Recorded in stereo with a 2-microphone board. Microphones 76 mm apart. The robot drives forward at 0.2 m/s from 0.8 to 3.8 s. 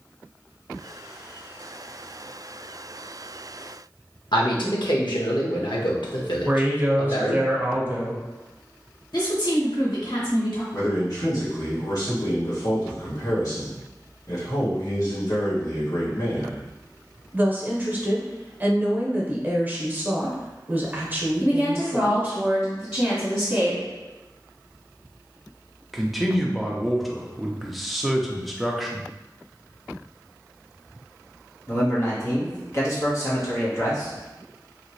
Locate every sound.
4.3 s a man speaking: 85° left, 0.8 m
6.5 s a man speaking: 25° right (ahead or behind), 0.8 m
9.1 s a woman speaking: 75° left (ahead or behind), 1.3 m
10.7 s a man speaking: 55° left (ahead or behind), 1.5 m
17.3 s a woman speaking: 25° right (ahead or behind), 0.7 m
21.4 s a woman speaking: 10° right (ahead or behind), 1.6 m
25.9 s a man speaking: centre (ahead or behind), 0.6 m
31.7 s a man speaking: 40° left (ahead or behind), 1.1 m